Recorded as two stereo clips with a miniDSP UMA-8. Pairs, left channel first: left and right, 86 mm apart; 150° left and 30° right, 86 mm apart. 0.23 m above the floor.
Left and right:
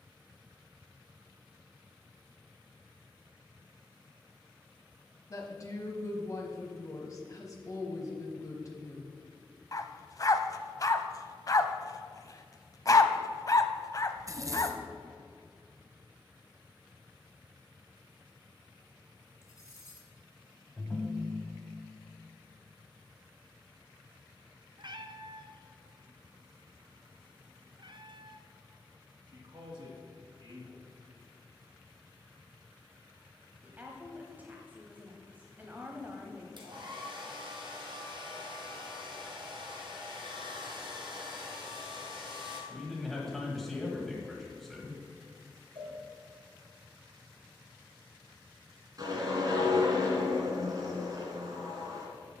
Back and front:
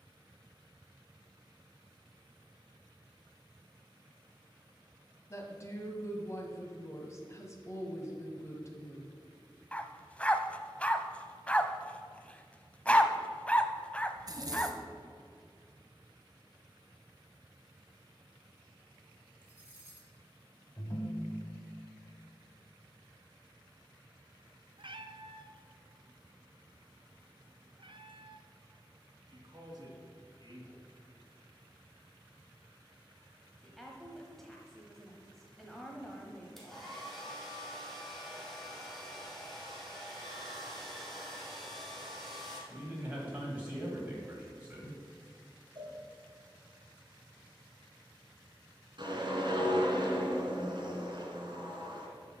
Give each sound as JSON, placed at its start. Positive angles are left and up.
{"t": 5.3, "sound": "a woman speaking", "azimuth_deg": 115, "distance_m": 1.1}
{"t": 9.7, "sound": "a dog barking", "azimuth_deg": 80, "distance_m": 0.6}
{"t": 14.2, "sound": "a zipper", "azimuth_deg": -55, "distance_m": 0.8}
{"t": 19.4, "sound": "cutlery clinking", "azimuth_deg": 40, "distance_m": 1.6}
{"t": 20.8, "sound": "a ringtone", "azimuth_deg": 165, "distance_m": 1.1}
{"t": 24.8, "sound": "a cat meowing", "azimuth_deg": -55, "distance_m": 0.6}
{"t": 29.3, "sound": "a man speaking", "azimuth_deg": -70, "distance_m": 2.0}
{"t": 33.6, "sound": "a woman speaking", "azimuth_deg": -130, "distance_m": 1.2}
{"t": 36.6, "sound": "a hair dryer", "azimuth_deg": -125, "distance_m": 2.0}
{"t": 42.7, "sound": "a man speaking", "azimuth_deg": 10, "distance_m": 1.6}
{"t": 45.8, "sound": "a cowbell", "azimuth_deg": -70, "distance_m": 3.5}
{"t": 49.0, "sound": "a whoosh", "azimuth_deg": -50, "distance_m": 3.0}